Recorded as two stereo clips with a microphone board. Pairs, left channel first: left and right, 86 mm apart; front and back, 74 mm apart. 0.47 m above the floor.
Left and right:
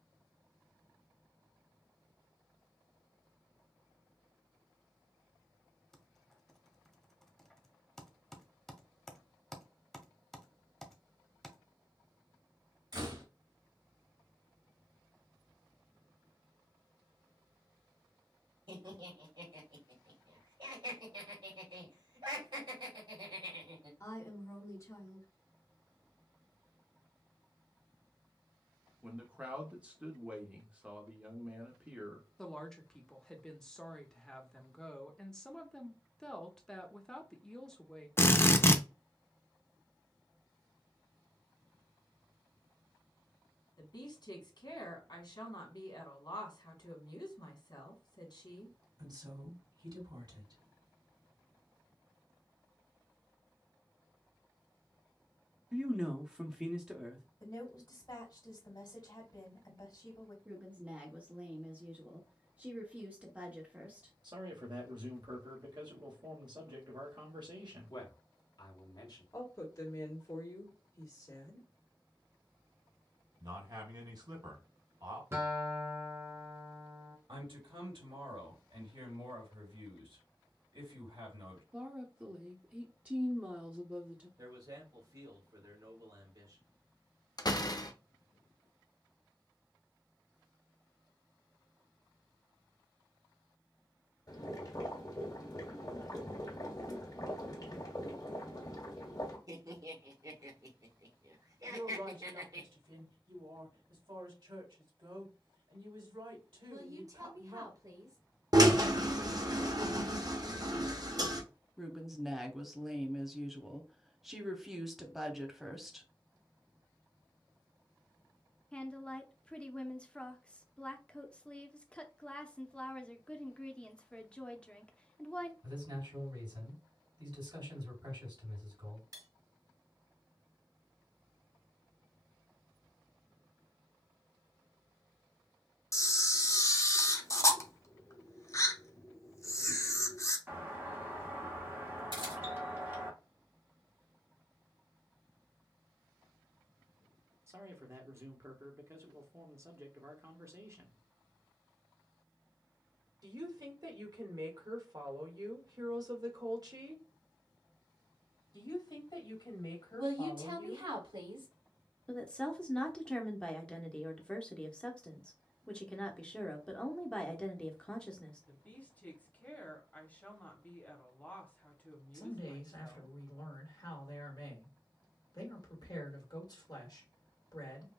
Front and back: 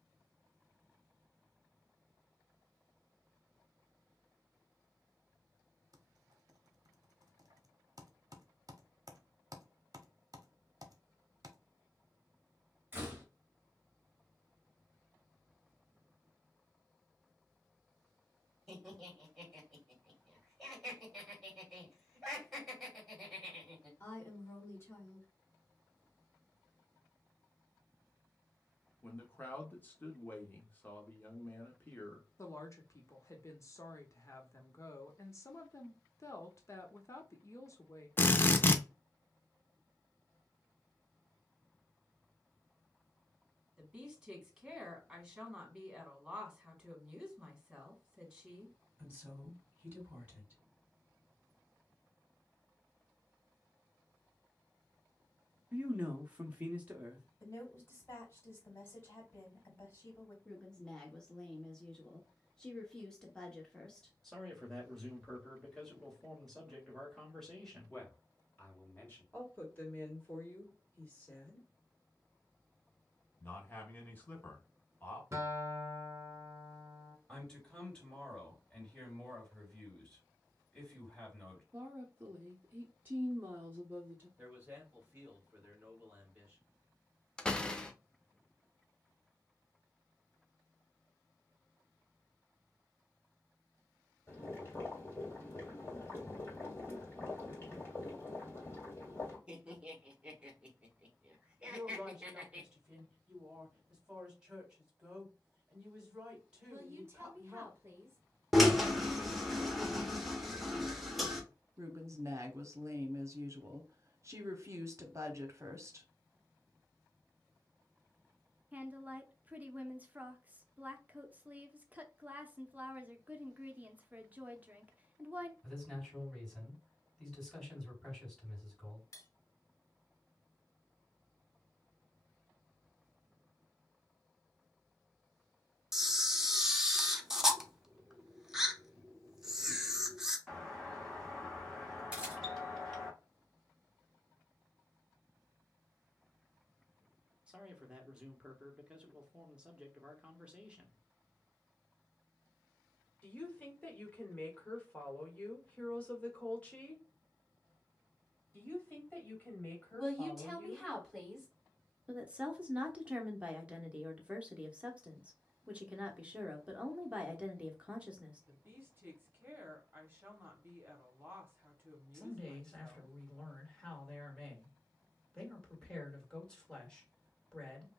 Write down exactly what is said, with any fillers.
I am Rolly Child. When the crowd that stood waiting saw the young man appear, the larger people had been sorry to have them go, and some of them felt that without the eels away, "The beast takes care I shall not be at a loss how to amuse myself," said she. And so he departed. "Do you know from Venus to Earth?" The note was dispatched as the message had been, and Bathsheba with Reuben's nag was lame as usual. She refused to budge at first. "Sorry for that," resumed Kirker, "because it will form the subject of our conversation." "Well, I will mention." "I'll put them in for you," he said. "Not having any slipper. Up." "I'm to come tomorrow and hear more of her views, if you have no..." Far up the lake, eighteen miles above the top. There was ample field for their noble ambition. You're right enough, Mister Finn. You are, as far as churches go. And you was right, too. Will you, you tell me how, please?" Reuben's nag was lame as usual. She refused to budge at first. Candlelight, pretty women's frocks, black coat sleeves, cut glass and flowers are good ingredients for a joy drink. And wine... For this natural reason, these discussions were precious to Missus Gold. "Sorry for that," resumed Kirker, "because it will form the subject of our conversation." "Do you think that you can make her follow you, heroes of the Colchi? Do you think that you can make her Will follow you? Will you tell me how, please?" "Well, itself is not determined by identity or diversity of substance, which you cannot be sure of, but only by identity of consciousness." "The beast takes care I shall not be at a loss how to amuse Some days myself. After we learn how they are made, they are prepared of goat's flesh, bread,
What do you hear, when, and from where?
5.9 s typing on a keyboard: 175° left, 0.8 m
12.9 s a door slam: 115° right, 1.9 m
18.7 s laughter: 90° right, 3 m
24.0 s a woman speaking: 45° left, 1.4 m
29.0 s a man speaking: 30° right, 1.0 m
32.4 s a woman speaking: 10° left, 1.0 m
38.2 s a drill: 45° left, 0.5 m
43.8 s a woman speaking: 100° left, 1.9 m
49.0 s a woman speaking: 110° right, 3 m
55.7 s a man speaking: 150° right, 0.7 m
57.4 s a woman speaking: 50° left, 2 m
60.5 s a woman speaking: 55° right, 1.1 m
64.2 s a man speaking: 80° right, 1.5 m
67.9 s a man speaking: 60° left, 1.8 m
69.3 s a woman speaking: 60° left, 2 m
73.4 s a man speaking: 60° right, 1.8 m
75.3 s a guitar: 135° right, 1.6 m
77.3 s a man speaking: 80° right, 3 m
81.7 s a woman speaking: 145° right, 0.8 m
84.4 s a man speaking: 110° right, 2.5 m
87.4 s a door slam: 75° left, 0.6 m
94.3 s boiling: 55° left, 2 m
99.5 s laughter: 110° right, 1.3 m
101.7 s a woman speaking: 100° right, 2.5 m
106.6 s a woman speaking: 125° right, 2 m
108.5 s a drill: 90° right, 1.0 m
111.8 s a woman speaking: 175° right, 1.1 m
118.7 s a woman speaking: 150° left, 0.7 m
125.6 s a man speaking: 85° right, 3 m
129.1 s cutlery clinking: 45° right, 1.2 m
135.9 s a camera shutter: 100° left, 0.7 m
140.5 s a doorbell: 70° right, 1.4 m
142.1 s a camera shutter: 105° right, 2.5 m
147.5 s a man speaking: 110° right, 1.1 m
153.2 s a woman speaking: 65° right, 1.5 m
158.5 s a woman speaking: 65° left, 2 m
159.9 s a woman speaking: 95° right, 2.5 m
162.1 s a woman speaking: 145° left, 0.9 m
168.5 s a woman speaking: 145° left, 1.1 m
172.1 s a man speaking: 75° left, 1.9 m